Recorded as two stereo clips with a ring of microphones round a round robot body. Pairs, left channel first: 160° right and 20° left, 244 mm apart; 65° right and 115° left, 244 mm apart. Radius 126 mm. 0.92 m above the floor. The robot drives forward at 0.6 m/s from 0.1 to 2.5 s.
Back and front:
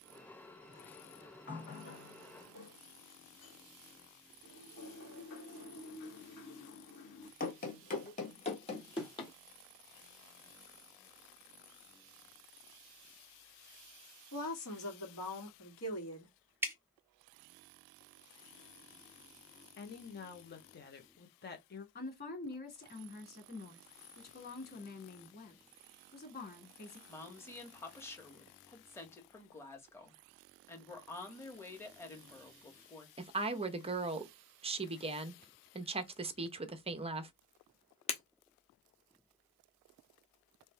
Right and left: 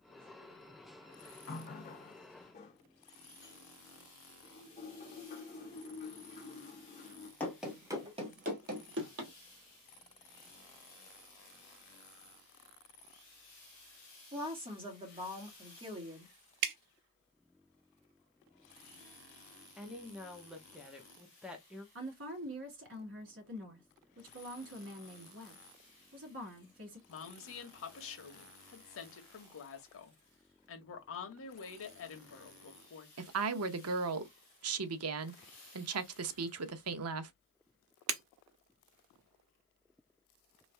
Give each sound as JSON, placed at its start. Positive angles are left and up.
{"t": 1.5, "sound": "a running tap", "azimuth_deg": -110, "distance_m": 1.4}
{"t": 7.4, "sound": "running footsteps", "azimuth_deg": -145, "distance_m": 1.0}
{"t": 14.3, "sound": "a woman speaking", "azimuth_deg": 180, "distance_m": 2.0}
{"t": 16.6, "sound": "dripping", "azimuth_deg": 105, "distance_m": 0.7}
{"t": 19.8, "sound": "a woman speaking", "azimuth_deg": -160, "distance_m": 0.9}
{"t": 21.9, "sound": "a woman speaking", "azimuth_deg": 150, "distance_m": 2.0}
{"t": 27.1, "sound": "a woman speaking", "azimuth_deg": -80, "distance_m": 1.3}
{"t": 33.2, "sound": "a woman speaking", "azimuth_deg": 90, "distance_m": 0.6}
{"t": 38.1, "sound": "breaking glass", "azimuth_deg": 135, "distance_m": 1.0}